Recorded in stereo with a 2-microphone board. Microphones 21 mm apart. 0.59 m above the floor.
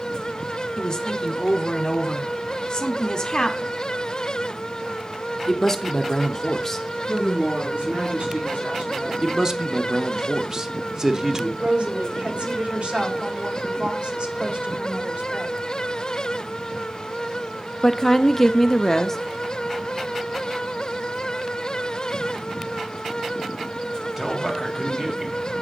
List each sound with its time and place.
0.8 s a woman speaking: 40° left (ahead or behind), 1.6 m
5.5 s a man speaking: 20° left (ahead or behind), 1.4 m
7.1 s a woman speaking: 85° right, 7.5 m
9.2 s a man speaking: 25° right (ahead or behind), 1.0 m
11.6 s a woman speaking: 60° right (ahead or behind), 2.5 m
17.8 s a woman speaking: 15° left (ahead or behind), 0.7 m
24.0 s a man speaking: 20° right (ahead or behind), 2.5 m